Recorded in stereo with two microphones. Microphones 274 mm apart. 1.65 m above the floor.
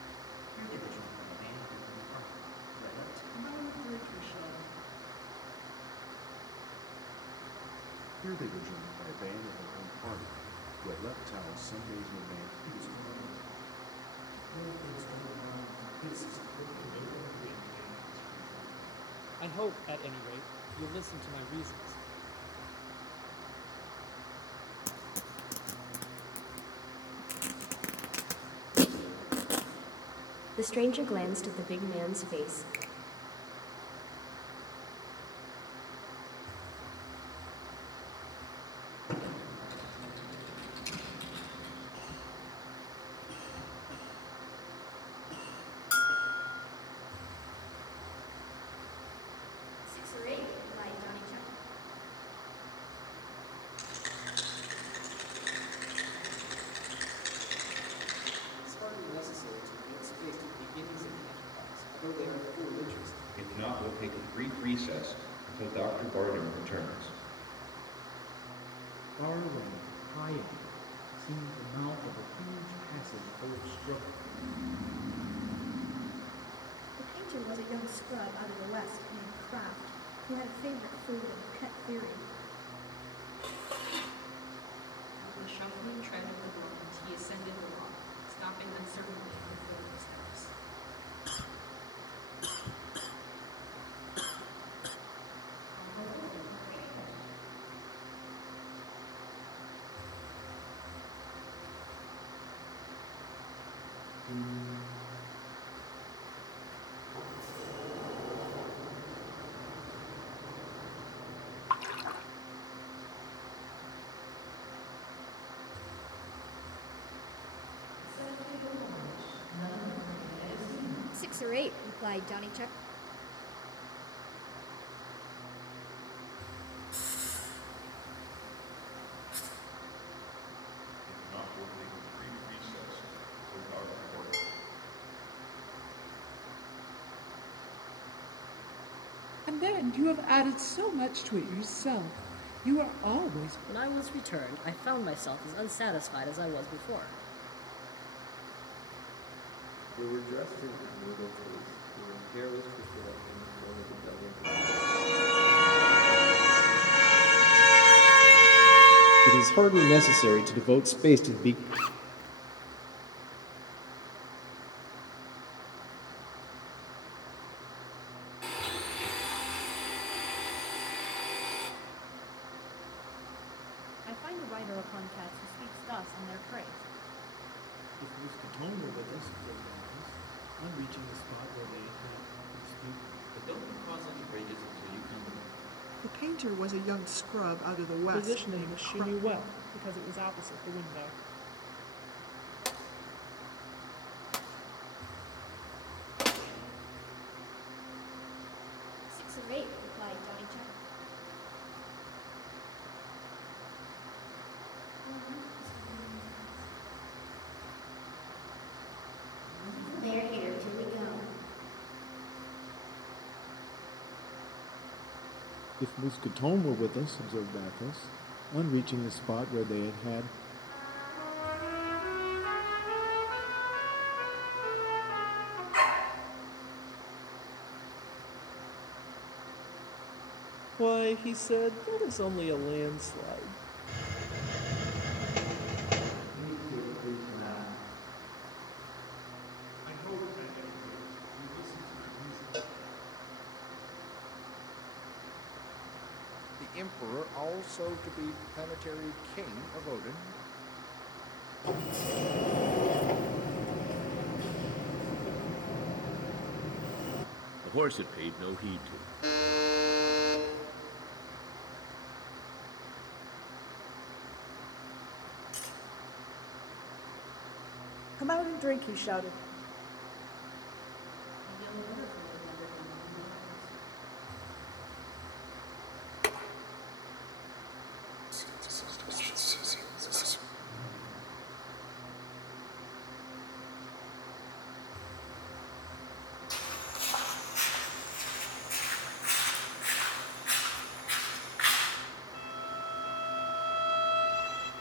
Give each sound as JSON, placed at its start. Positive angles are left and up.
{"t": 0.6, "sound": "a man speaking", "side_deg": 65, "distance_m": 4.0}
{"t": 3.3, "sound": "a woman speaking", "side_deg": 55, "distance_m": 4.5}
{"t": 8.2, "sound": "a man speaking", "side_deg": -10, "distance_m": 1.4}
{"t": 12.7, "sound": "a man speaking", "side_deg": 85, "distance_m": 5.5}
{"t": 16.5, "sound": "a man speaking", "side_deg": 85, "distance_m": 6.5}
{"t": 19.4, "sound": "a man speaking", "side_deg": 20, "distance_m": 0.7}
{"t": 24.9, "sound": "tearing paper", "side_deg": -10, "distance_m": 1.2}
{"t": 30.6, "sound": "a woman speaking", "side_deg": 0, "distance_m": 1.9}
{"t": 32.7, "sound": "a finger snap", "side_deg": -35, "distance_m": 0.7}
{"t": 39.1, "sound": "typing on a keyboard", "side_deg": 10, "distance_m": 7.5}
{"t": 41.9, "sound": "a cough", "side_deg": 30, "distance_m": 4.0}
{"t": 45.9, "sound": "a bell", "side_deg": 80, "distance_m": 0.5}
{"t": 49.9, "sound": "a woman speaking", "side_deg": 40, "distance_m": 7.5}
{"t": 53.8, "sound": "a finger snap", "side_deg": 35, "distance_m": 10.0}
{"t": 58.5, "sound": "a man speaking", "side_deg": 25, "distance_m": 5.0}
{"t": 63.4, "sound": "a man speaking", "side_deg": -35, "distance_m": 7.0}
{"t": 69.2, "sound": "a man speaking", "side_deg": 45, "distance_m": 1.7}
{"t": 74.1, "sound": "snoring", "side_deg": -15, "distance_m": 8.0}
{"t": 77.0, "sound": "a woman speaking", "side_deg": -45, "distance_m": 3.0}
{"t": 83.4, "sound": "dishes clattering", "side_deg": -20, "distance_m": 1.8}
{"t": 85.2, "sound": "a woman speaking", "side_deg": 80, "distance_m": 3.5}
{"t": 91.3, "sound": "a cough", "side_deg": 55, "distance_m": 0.7}
{"t": 95.8, "sound": "a woman speaking", "side_deg": 75, "distance_m": 6.5}
{"t": 104.3, "sound": "a piano", "side_deg": -30, "distance_m": 6.5}
{"t": 107.1, "sound": "a sliding door", "side_deg": -15, "distance_m": 4.5}
{"t": 111.7, "sound": "a splash", "side_deg": 75, "distance_m": 0.5}
{"t": 118.0, "sound": "a woman speaking", "side_deg": 65, "distance_m": 6.5}
{"t": 121.1, "sound": "a woman speaking", "side_deg": -30, "distance_m": 0.8}
{"t": 126.9, "sound": "a hiss", "side_deg": 75, "distance_m": 9.5}
{"t": 131.1, "sound": "a man speaking", "side_deg": -20, "distance_m": 9.0}
{"t": 134.3, "sound": "a bell", "side_deg": -10, "distance_m": 0.7}
{"t": 139.5, "sound": "a woman speaking", "side_deg": -35, "distance_m": 0.7}
{"t": 143.7, "sound": "a man speaking", "side_deg": 45, "distance_m": 0.8}
{"t": 149.9, "sound": "a man speaking", "side_deg": 45, "distance_m": 2.5}
{"t": 154.4, "sound": "a car horn", "side_deg": 25, "distance_m": 4.5}
{"t": 159.3, "sound": "a man speaking", "side_deg": 25, "distance_m": 0.7}
{"t": 161.7, "sound": "a zipper", "side_deg": 60, "distance_m": 0.8}
{"t": 168.4, "sound": "a blender", "side_deg": 0, "distance_m": 3.5}
{"t": 174.1, "sound": "a woman speaking", "side_deg": -5, "distance_m": 1.7}
{"t": 178.0, "sound": "a man speaking", "side_deg": -60, "distance_m": 1.6}
{"t": 183.3, "sound": "a man speaking", "side_deg": -40, "distance_m": 4.5}
{"t": 186.0, "sound": "a woman speaking", "side_deg": -70, "distance_m": 0.5}
{"t": 188.1, "sound": "a woman speaking", "side_deg": -30, "distance_m": 0.7}
{"t": 192.7, "sound": "a drawer", "side_deg": 0, "distance_m": 1.7}
{"t": 199.1, "sound": "a woman speaking", "side_deg": -25, "distance_m": 3.0}
{"t": 205.0, "sound": "a woman speaking", "side_deg": 65, "distance_m": 8.5}
{"t": 209.4, "sound": "a woman speaking", "side_deg": 70, "distance_m": 8.0}
{"t": 215.8, "sound": "a man speaking", "side_deg": 15, "distance_m": 0.6}
{"t": 220.7, "sound": "a trumpet", "side_deg": 15, "distance_m": 8.0}
{"t": 225.7, "sound": "a dog barking", "side_deg": 60, "distance_m": 4.0}
{"t": 230.8, "sound": "a woman speaking", "side_deg": 25, "distance_m": 0.6}
{"t": 233.9, "sound": "a hiss", "side_deg": -30, "distance_m": 3.0}
{"t": 236.2, "sound": "a man speaking", "side_deg": 70, "distance_m": 8.0}
{"t": 239.8, "sound": "a man speaking", "side_deg": 55, "distance_m": 8.0}
{"t": 242.5, "sound": "a cowbell", "side_deg": -15, "distance_m": 0.8}
{"t": 246.6, "sound": "a man speaking", "side_deg": 0, "distance_m": 0.7}
{"t": 251.6, "sound": "a sliding door", "side_deg": 30, "distance_m": 0.8}
{"t": 257.6, "sound": "a man speaking", "side_deg": -50, "distance_m": 0.5}
{"t": 259.2, "sound": "a buzzer", "side_deg": 55, "distance_m": 3.0}
{"t": 265.5, "sound": "cutlery clinking", "side_deg": 50, "distance_m": 1.8}
{"t": 268.2, "sound": "a woman speaking", "side_deg": 10, "distance_m": 0.9}
{"t": 271.5, "sound": "a woman speaking", "side_deg": 50, "distance_m": 3.5}
{"t": 276.2, "sound": "boiling", "side_deg": 40, "distance_m": 1.5}
{"t": 278.3, "sound": "whispering", "side_deg": -40, "distance_m": 1.0}
{"t": 280.5, "sound": "a whoosh", "side_deg": -60, "distance_m": 3.0}
{"t": 286.5, "sound": "footsteps", "side_deg": 15, "distance_m": 4.0}
{"t": 292.3, "sound": "a violin", "side_deg": 75, "distance_m": 4.0}